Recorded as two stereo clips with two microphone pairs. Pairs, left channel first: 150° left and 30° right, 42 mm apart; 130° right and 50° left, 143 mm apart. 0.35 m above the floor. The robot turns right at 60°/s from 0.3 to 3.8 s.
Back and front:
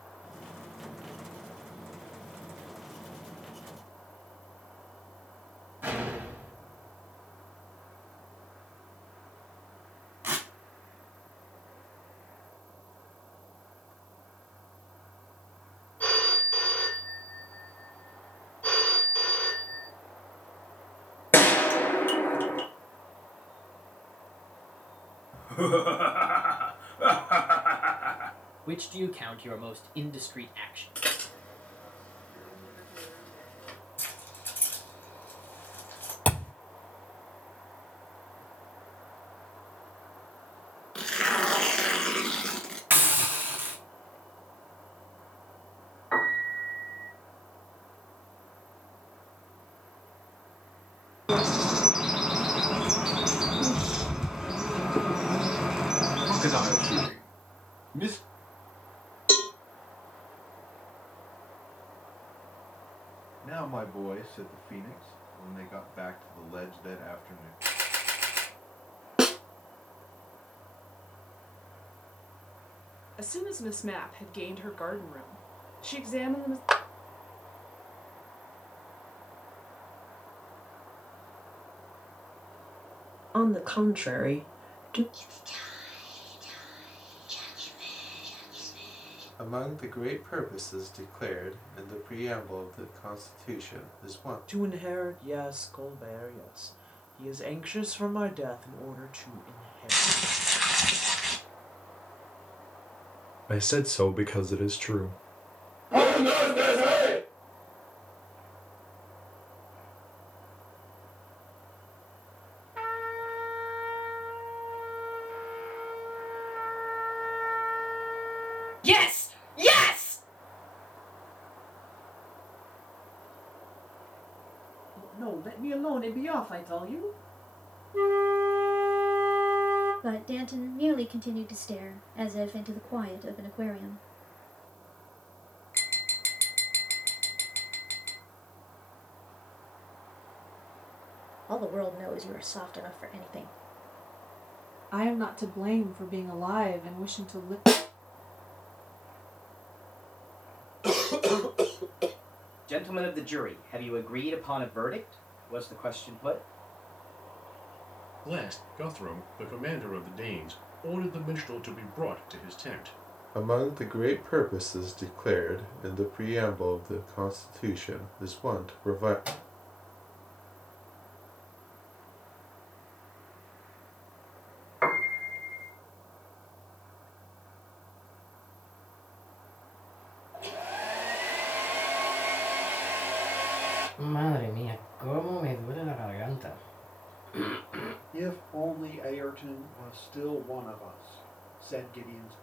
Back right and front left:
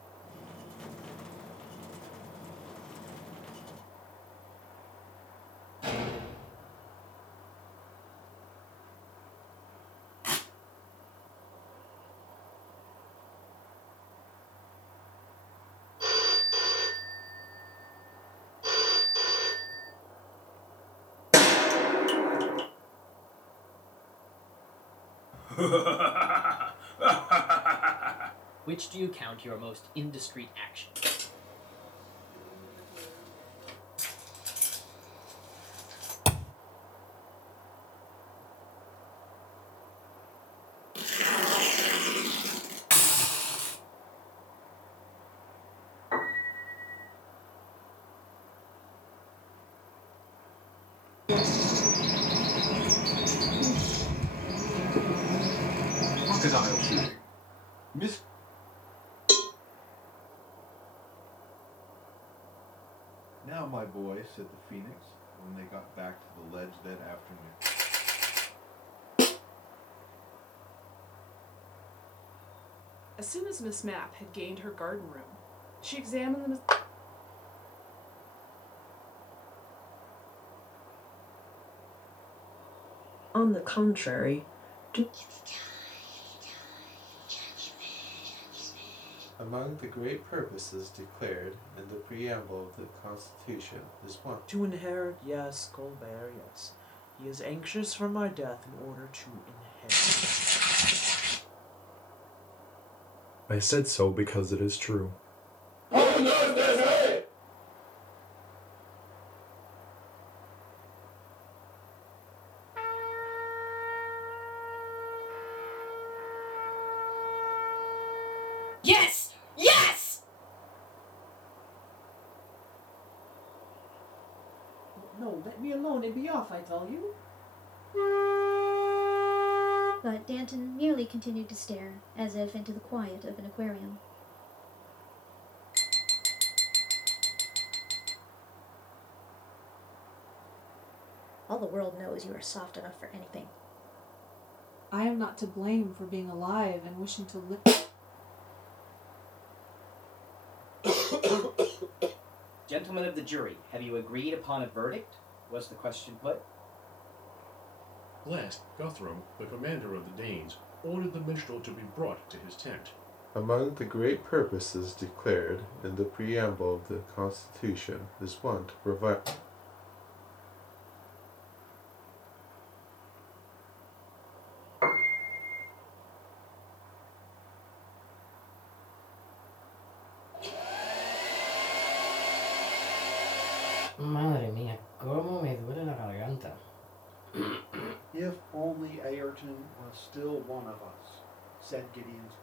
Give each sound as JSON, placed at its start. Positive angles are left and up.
{"t": 5.8, "sound": "an explosion", "azimuth_deg": 0, "distance_m": 1.8}
{"t": 10.2, "sound": "tearing paper", "azimuth_deg": -55, "distance_m": 1.1}
{"t": 16.0, "sound": "a phone ringing", "azimuth_deg": 100, "distance_m": 2.5}
{"t": 21.3, "sound": "a gunshot", "azimuth_deg": 115, "distance_m": 1.4}
{"t": 25.3, "sound": "laughter", "azimuth_deg": 135, "distance_m": 2.0}
{"t": 28.7, "sound": "a man speaking", "azimuth_deg": -35, "distance_m": 1.6}
{"t": 30.9, "sound": "dishes clattering", "azimuth_deg": 90, "distance_m": 2.5}
{"t": 34.0, "sound": "keys jangling", "azimuth_deg": 130, "distance_m": 1.4}
{"t": 36.2, "sound": "a thud", "azimuth_deg": 95, "distance_m": 2.5}
{"t": 41.0, "sound": "tearing paper", "azimuth_deg": 75, "distance_m": 1.3}
{"t": 42.9, "sound": "a hiss", "azimuth_deg": -60, "distance_m": 2.0}
{"t": 46.1, "sound": "a piano", "azimuth_deg": 90, "distance_m": 2.0}
{"t": 51.3, "sound": "a bird", "azimuth_deg": 45, "distance_m": 0.8}
{"t": 56.3, "sound": "a man speaking", "azimuth_deg": -20, "distance_m": 2.5}
{"t": 59.3, "sound": "a cowbell", "azimuth_deg": 120, "distance_m": 2.0}
{"t": 63.4, "sound": "a man speaking", "azimuth_deg": 85, "distance_m": 2.5}
{"t": 67.6, "sound": "a camera shutter", "azimuth_deg": -20, "distance_m": 1.4}
{"t": 69.2, "sound": "a snare drum", "azimuth_deg": -105, "distance_m": 0.5}
{"t": 73.2, "sound": "a woman speaking", "azimuth_deg": 125, "distance_m": 0.9}
{"t": 76.7, "sound": "a clap", "azimuth_deg": -105, "distance_m": 0.6}
{"t": 83.3, "sound": "a woman speaking", "azimuth_deg": -65, "distance_m": 1.0}
{"t": 85.1, "sound": "whispering", "azimuth_deg": 45, "distance_m": 1.8}
{"t": 89.4, "sound": "a man speaking", "azimuth_deg": 65, "distance_m": 1.8}
{"t": 94.5, "sound": "a woman speaking", "azimuth_deg": -30, "distance_m": 0.8}
{"t": 99.9, "sound": "crumpling", "azimuth_deg": 55, "distance_m": 1.2}
{"t": 103.5, "sound": "a man speaking", "azimuth_deg": 180, "distance_m": 0.9}
{"t": 105.9, "sound": "a shout", "azimuth_deg": 10, "distance_m": 2.0}
{"t": 112.8, "sound": "a trumpet", "azimuth_deg": -25, "distance_m": 1.4}
{"t": 118.8, "sound": "a shout", "azimuth_deg": -165, "distance_m": 1.0}
{"t": 125.0, "sound": "a woman speaking", "azimuth_deg": 95, "distance_m": 2.0}
{"t": 127.9, "sound": "a flute", "azimuth_deg": -60, "distance_m": 2.0}
{"t": 130.0, "sound": "a woman speaking", "azimuth_deg": -30, "distance_m": 1.2}
{"t": 135.7, "sound": "tapping", "azimuth_deg": 175, "distance_m": 0.8}
{"t": 141.5, "sound": "a woman speaking", "azimuth_deg": -50, "distance_m": 0.8}
{"t": 144.9, "sound": "a woman speaking", "azimuth_deg": 5, "distance_m": 1.6}
{"t": 147.7, "sound": "a snare drum", "azimuth_deg": 70, "distance_m": 1.2}
{"t": 150.8, "sound": "a cough", "azimuth_deg": 50, "distance_m": 1.4}
{"t": 152.7, "sound": "a man speaking", "azimuth_deg": 100, "distance_m": 2.5}
{"t": 158.2, "sound": "a man speaking", "azimuth_deg": 25, "distance_m": 1.3}
{"t": 163.3, "sound": "a man speaking", "azimuth_deg": -65, "distance_m": 0.9}
{"t": 169.2, "sound": "a microwave", "azimuth_deg": -80, "distance_m": 1.2}
{"t": 174.8, "sound": "a piano", "azimuth_deg": 50, "distance_m": 0.7}
{"t": 180.3, "sound": "a hair dryer", "azimuth_deg": 0, "distance_m": 1.1}
{"t": 184.0, "sound": "a cough", "azimuth_deg": 180, "distance_m": 1.3}
{"t": 188.1, "sound": "a man speaking", "azimuth_deg": 120, "distance_m": 2.5}